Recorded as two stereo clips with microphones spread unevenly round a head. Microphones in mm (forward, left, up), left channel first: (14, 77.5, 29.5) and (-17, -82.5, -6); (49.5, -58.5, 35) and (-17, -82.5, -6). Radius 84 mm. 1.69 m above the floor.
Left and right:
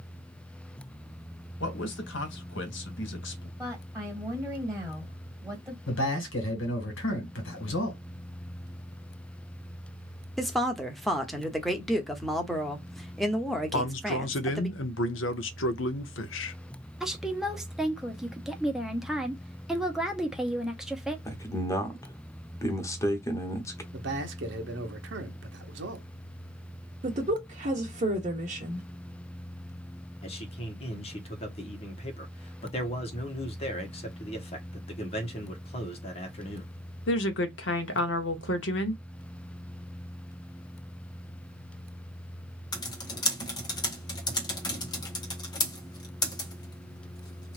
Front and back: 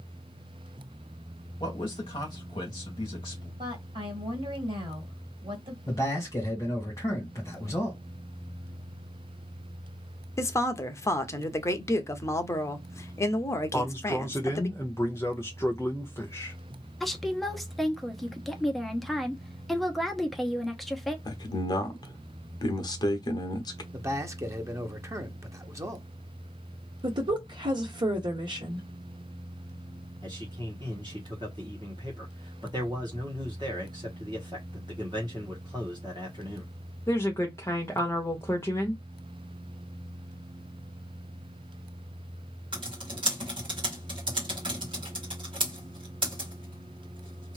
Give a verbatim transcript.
What was the consequence of these explosions? But I am wondering now what the... The basket had been overturned, but that was all. His father fought under the Great Duke of Marlborough in the war against Hans France. Hans draws it in and brings out a struggling fish. I should be most thankful if you could get me there in time, and will gladly pay you an extra fee. I could not be mistaken in its... The basket had been overturned, but that was all. But the book has a further mission. As she came in, she took up the evening paper, but there was no news there except to the effect that the convention would close that afternoon. There's a good, kind, honorable clergyman.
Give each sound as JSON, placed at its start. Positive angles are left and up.
{"t": 1.6, "sound": "a man speaking", "azimuth_deg": 65, "distance_m": 1.3}
{"t": 3.6, "sound": "a woman speaking", "azimuth_deg": 175, "distance_m": 1.7}
{"t": 5.9, "sound": "a man speaking", "azimuth_deg": 85, "distance_m": 1.7}
{"t": 10.4, "sound": "a woman speaking", "azimuth_deg": -5, "distance_m": 0.8}
{"t": 13.7, "sound": "a man speaking", "azimuth_deg": 90, "distance_m": 0.7}
{"t": 17.0, "sound": "a woman speaking", "azimuth_deg": 5, "distance_m": 0.7}
{"t": 21.2, "sound": "a man speaking", "azimuth_deg": 5, "distance_m": 1.0}
{"t": 23.9, "sound": "a man speaking", "azimuth_deg": -95, "distance_m": 0.8}
{"t": 27.0, "sound": "a woman speaking", "azimuth_deg": -155, "distance_m": 1.1}
{"t": 30.2, "sound": "a man speaking", "azimuth_deg": 120, "distance_m": 1.1}
{"t": 37.1, "sound": "a woman speaking", "azimuth_deg": 85, "distance_m": 0.8}
{"t": 42.7, "sound": "typing on a keyboard", "azimuth_deg": 130, "distance_m": 1.2}